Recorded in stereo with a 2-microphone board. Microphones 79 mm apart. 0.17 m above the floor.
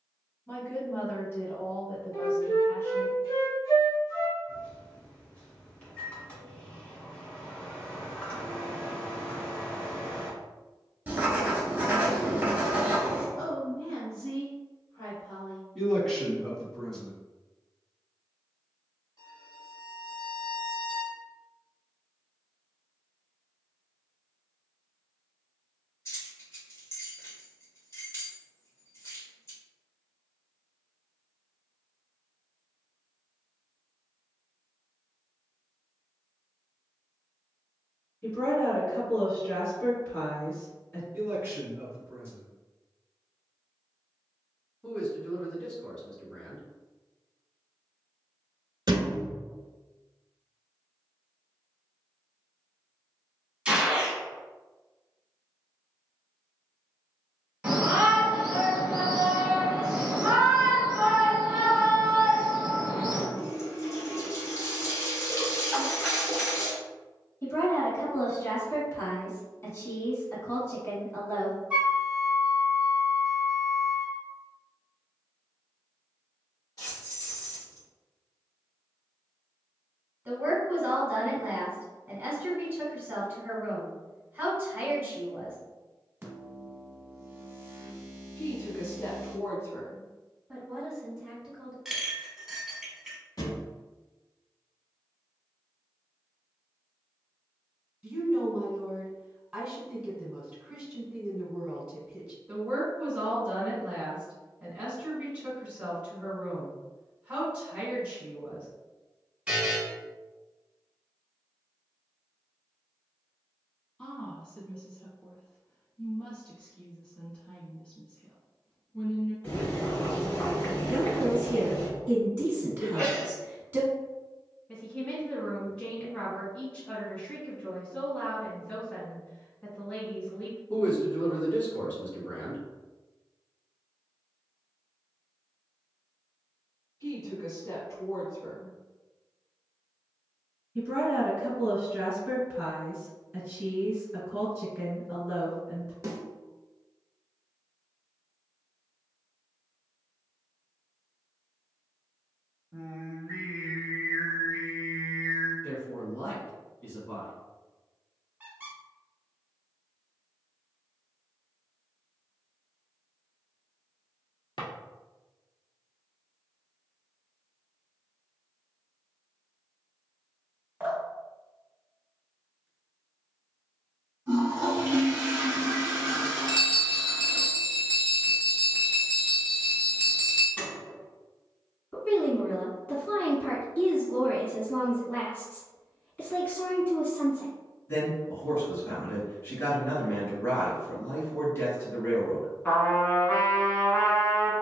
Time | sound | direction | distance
0.5 | a woman speaking | 30° left (ahead or behind) | 1.5 m
2.1 | a flute | 50° left (ahead or behind) | 1.6 m
4.5 | a microwave | 15° left (ahead or behind) | 1.1 m
11.1 | writing | 25° right (ahead or behind) | 1.1 m
13.4 | a woman speaking | 40° left (ahead or behind) | 1.4 m
15.8 | a man speaking | 5° left (ahead or behind) | 1.2 m
19.2 | a violin | 55° left (ahead or behind) | 2.0 m
26.1 | keys jangling | 40° left (ahead or behind) | 1.9 m
38.2 | a woman speaking | 30° left (ahead or behind) | 1.6 m
41.1 | a man speaking | 30° right (ahead or behind) | 1.3 m
44.8 | a man speaking | 10° left (ahead or behind) | 1.7 m
48.9 | a thud | 65° right (ahead or behind) | 0.6 m
53.6 | a gunshot | 15° right (ahead or behind) | 0.8 m
57.6 | a shout | 15° right (ahead or behind) | 1.5 m
63.4 | a running tap | 40° left (ahead or behind) | 1.0 m
65.7 | a doorbell | 10° left (ahead or behind) | 1.7 m
67.4 | a woman speaking | 35° left (ahead or behind) | 1.2 m
71.7 | a flute | 15° right (ahead or behind) | 1.1 m
76.8 | keys jangling | 50° left (ahead or behind) | 1.8 m
80.2 | a woman speaking | 25° right (ahead or behind) | 1.2 m
86.2 | a microwave | 30° right (ahead or behind) | 1.0 m
88.4 | a woman speaking | 30° left (ahead or behind) | 1.4 m
90.5 | a woman speaking | 10° right (ahead or behind) | 1.6 m
91.8 | a clink | 5° right (ahead or behind) | 0.6 m
93.4 | a thud | 60° left (ahead or behind) | 1.0 m
98.0 | a woman speaking | 15° right (ahead or behind) | 1.2 m
102.5 | a woman speaking | 20° right (ahead or behind) | 1.6 m
109.5 | a buzzer | 15° right (ahead or behind) | 1.7 m
114.0 | a woman speaking | 15° left (ahead or behind) | 1.1 m
119.4 | boiling | 25° left (ahead or behind) | 1.7 m
120.9 | a woman speaking | 30° right (ahead or behind) | 1.2 m
122.8 | a sneeze | 15° left (ahead or behind) | 1.6 m
124.7 | a woman speaking | 15° left (ahead or behind) | 1.5 m
130.7 | a man speaking | 25° left (ahead or behind) | 1.6 m
137.0 | a woman speaking | 40° left (ahead or behind) | 1.5 m
140.8 | a woman speaking | 15° right (ahead or behind) | 1.6 m
146.0 | a snare drum | 40° right (ahead or behind) | 0.8 m
152.7 | singing | 30° right (ahead or behind) | 0.9 m
155.6 | a man speaking | 25° left (ahead or behind) | 1.2 m
158.4 | a squeak | 25° right (ahead or behind) | 0.7 m
164.6 | a drawer | 75° left (ahead or behind) | 0.6 m
170.8 | dripping | 25° right (ahead or behind) | 1.1 m
174.3 | a toilet flushing | 25° right (ahead or behind) | 1.5 m
176.5 | a bell | 50° right (ahead or behind) | 0.6 m
180.6 | a door slam | 20° left (ahead or behind) | 0.8 m
181.9 | a woman speaking | 25° left (ahead or behind) | 2.0 m
187.9 | a man speaking | 35° left (ahead or behind) | 1.8 m
192.7 | a trumpet | 25° left (ahead or behind) | 0.9 m